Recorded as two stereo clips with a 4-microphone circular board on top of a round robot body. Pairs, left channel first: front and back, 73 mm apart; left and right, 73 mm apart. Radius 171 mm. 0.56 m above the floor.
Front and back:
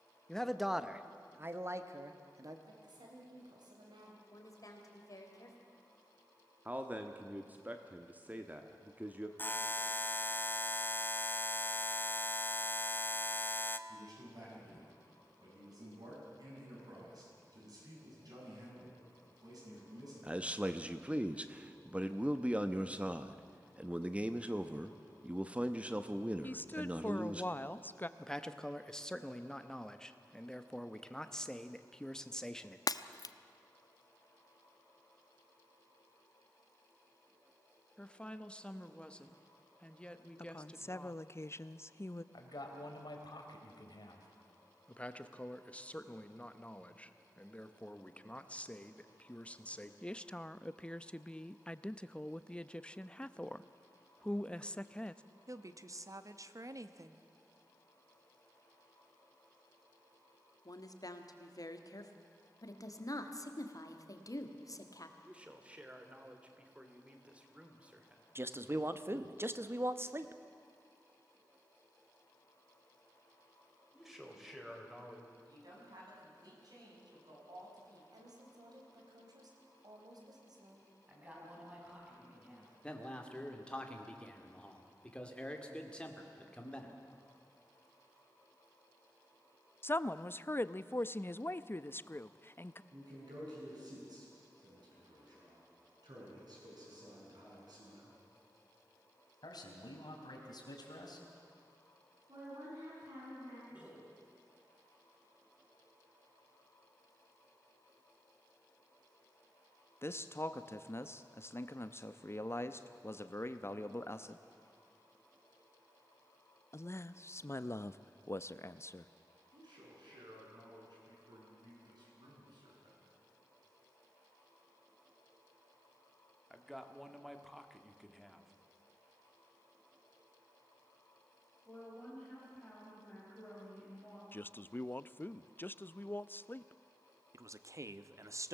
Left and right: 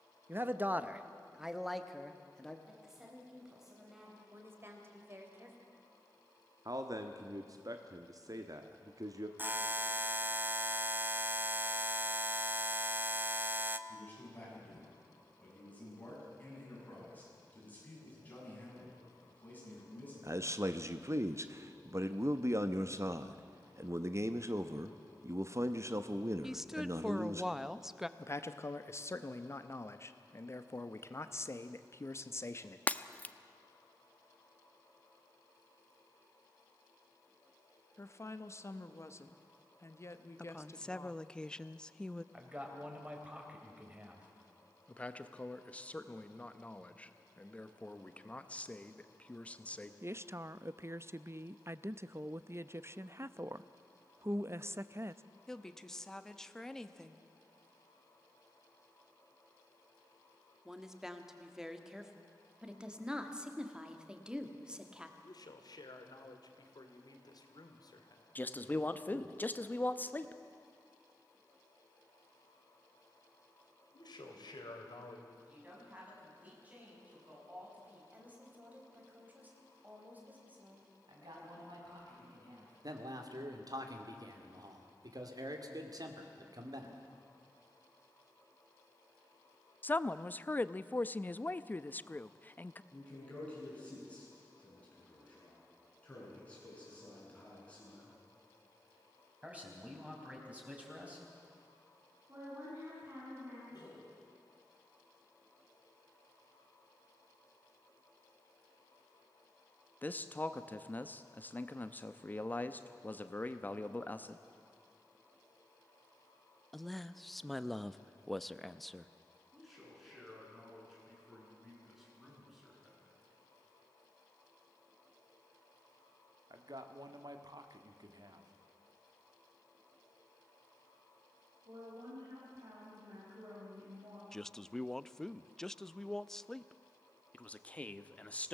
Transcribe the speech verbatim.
You have a daughter. I like her, and I... Like the seven impulse of a man, one is bound to be very careful. How then can you expect him to say that? Because you have... He was too back again, but he was in work and enterprise to dispute with Johnny Hamilton, placing it permissible. As slight as you please, but it will be on your side, and when the game is over, you will find yourself a winner. He stood and not for a, a while. A patch of color is certainly not knowledge, and therefore we cannot say that pure sensation is. Her final summer wasn't, and yet we guessed upon several wrong. occasions he would. I've got one in my pocket you can have. A patch of color is certainly not knowledge, and therefore we cannot say that pure sensation. Ishtar appears to be identical with the Egyptian Hathor, who is Sekhet. He'll be too savage for anything. One is bound to be very careful. But it does not signify if they do, said Captain. You shall share our knowledge before you leave this room, Sir Hat. Just as we want food, just as we want sleep. You shall share our knowledge. You don't have a complete change, you go all to be. Emerson thought it, but contrast always was the same. I've got one in my pocket again. Then laughter and talking began in the hall, because Eric's good temper had come back. Someone was hurriedly forcing his way through this group, and... You can go to your seats, turning his face aside to hide a smile. Carson, will you operate the switch for us? For one half pound magic. This talkativeness, as Lincoln himself realized, was a very valuable asset. Alas, my love, was her answer. I've got one in my pocket you can have. For one half pound of macaroni and water. Just as we want food, just as we want sleep. It was a cave and a stone.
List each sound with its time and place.
0.3 s a man speaking: 70° right, 1.2 m; by 2.6 s 170° left, 1.7 m
2.7 s a woman speaking: 175° right, 3.5 m
4.3 s a woman speaking: 35° right, 3.5 m
6.7 s a man speaking: 115° right, 1.2 m
9.4 s a buzzer: 45° right, 1.0 m
13.9 s a man speaking: 155° left, 7.5 m
20.2 s a man speaking: 115° right, 0.9 m
26.4 s a woman speaking: 10° right, 0.9 m
28.2 s a man speaking: 75° left, 1.0 m
32.9 s breaking glass: 25° left, 0.7 m
38.0 s a woman speaking: 70° left, 1.3 m
40.4 s a woman speaking: 20° left, 0.7 m
42.3 s a man speaking: 20° right, 3.5 m
44.9 s a man speaking: 45° left, 1.2 m
50.0 s a woman speaking: 70° right, 0.7 m
55.5 s a woman speaking: 170° left, 1.1 m
60.6 s a woman speaking: 10° right, 1.8 m
62.6 s a woman speaking: 15° right, 2.0 m
65.2 s a man speaking: 110° left, 2 m
68.3 s a man speaking: 145° left, 1.1 m
73.9 s a man speaking: 95° left, 3.5 m
75.3 s a woman speaking: 160° right, 6.5 m
78.1 s a woman speaking: 155° right, 4 m
81.1 s a man speaking: 110° right, 6 m
82.8 s a man speaking: 75° right, 2.5 m
89.8 s a woman speaking: 40° left, 0.7 m
92.9 s a man speaking: 160° left, 6.5 m
99.4 s a man speaking: 20° right, 4 m
102.3 s a woman speaking: 155° right, 7.5 m
103.7 s a man speaking: 115° left, 7 m
110.0 s a man speaking: 35° left, 0.9 m
116.7 s a man speaking: 5° left, 0.7 m
119.5 s a man speaking: straight behind, 7 m
126.5 s a man speaking: 90° right, 1.6 m
131.7 s a woman speaking: 80° right, 4.5 m
134.3 s a man speaking: 15° left, 0.6 m
137.3 s a man speaking: 155° left, 1.0 m